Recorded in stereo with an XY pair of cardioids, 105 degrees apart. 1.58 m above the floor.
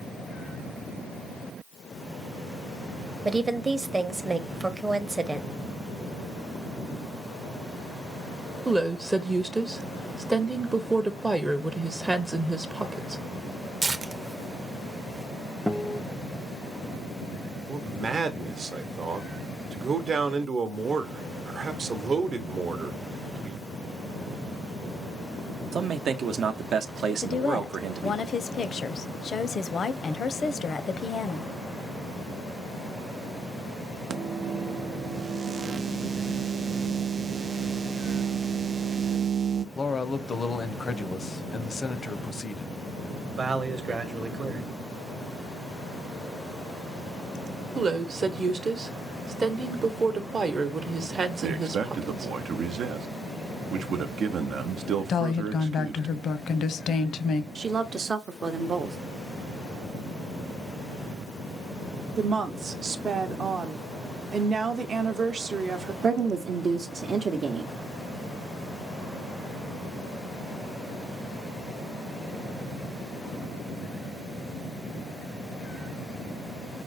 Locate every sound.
3.2 s a woman speaking: 25° right, 0.9 m
8.7 s a woman speaking: 20° right, 0.8 m
13.8 s tearing paper: 30° right, 0.8 m
15.7 s a guitar: straight ahead, 0.5 m
17.7 s a man speaking: 50° right, 1.1 m
25.7 s a man speaking: 60° right, 0.9 m
27.2 s a woman speaking: 40° left, 0.7 m
34.1 s a microwave: 50° right, 0.5 m
39.8 s a man speaking: 30° left, 0.7 m
43.3 s a man speaking: 35° right, 1.1 m
47.8 s a woman speaking: 40° right, 1.0 m
51.4 s a man speaking: 65° right, 0.8 m
55.1 s a woman speaking: 60° left, 0.9 m
57.5 s a woman speaking: 40° right, 0.9 m
62.2 s a woman speaking: 50° right, 0.9 m
66.0 s a woman speaking: 50° right, 0.9 m